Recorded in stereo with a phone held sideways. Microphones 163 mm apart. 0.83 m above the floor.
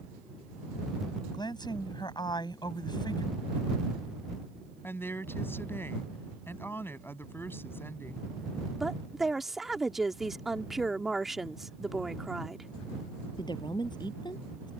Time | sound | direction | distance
1.3 | a woman speaking | 25° left (ahead or behind) | ?
4.8 | a woman speaking | 15° left (ahead or behind) | ?
8.8 | a woman speaking | centre (ahead or behind) | ?
13.4 | a woman speaking | 25° left (ahead or behind) | ?